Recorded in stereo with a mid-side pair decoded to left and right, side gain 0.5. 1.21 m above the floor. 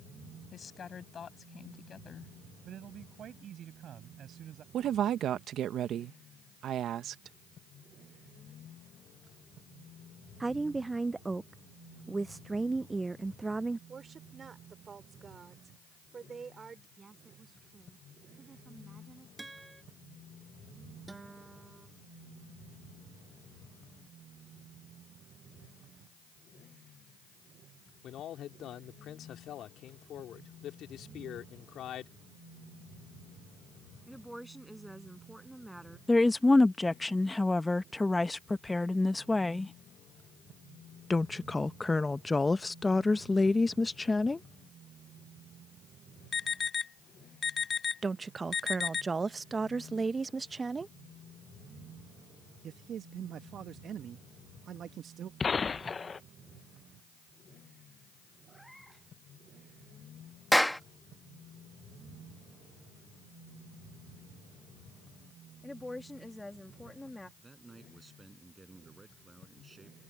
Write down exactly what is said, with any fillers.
His scattered thoughts came together. But it'll be quite easy to come as soon as I... What have I got to get ready? I asked. Hiding behind the oak, with straining ear and throbbing... Worship not the false gods, for they are... Yes, it was true. To this imaginative... When all had done, the Prince Hafela came forward, lifted his spear, and cried, An abortion is as important a matter. There is one objection, however, to rice prepared in this way. Don't you call Colonel Jolliffe's daughters ladies, Miss Channing? Don't you call Colonel Jolliffe's daughters ladies, Miss Channing? If he has been my father's enemy, I like him still... An abortion is as important a matter. That night was spent in getting the Red Cloud in shape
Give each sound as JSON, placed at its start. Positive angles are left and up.
{"t": 0.5, "sound": "a woman speaking", "azimuth_deg": 40}
{"t": 2.6, "sound": "a man speaking", "azimuth_deg": -55}
{"t": 4.7, "sound": "a woman speaking", "azimuth_deg": -60}
{"t": 10.4, "sound": "a woman speaking", "azimuth_deg": -20}
{"t": 13.9, "sound": "a woman speaking", "azimuth_deg": -35}
{"t": 17.0, "sound": "a woman speaking", "azimuth_deg": -30}
{"t": 19.4, "sound": "a guitar", "azimuth_deg": -15}
{"t": 21.1, "sound": "a guitar", "azimuth_deg": -20}
{"t": 28.0, "sound": "a man speaking", "azimuth_deg": 60}
{"t": 34.1, "sound": "a woman speaking", "azimuth_deg": -5}
{"t": 36.1, "sound": "a woman speaking", "azimuth_deg": 15}
{"t": 41.1, "sound": "a woman speaking", "azimuth_deg": 20}
{"t": 46.3, "sound": "an alarm", "azimuth_deg": 40}
{"t": 48.0, "sound": "a woman speaking", "azimuth_deg": -25}
{"t": 52.6, "sound": "a man speaking", "azimuth_deg": -55}
{"t": 55.4, "sound": "a gunshot", "azimuth_deg": 30}
{"t": 58.5, "sound": "a cat meowing", "azimuth_deg": 5}
{"t": 60.5, "sound": "a clap", "azimuth_deg": 5}
{"t": 65.6, "sound": "a woman speaking", "azimuth_deg": 15}
{"t": 67.4, "sound": "a man speaking", "azimuth_deg": -20}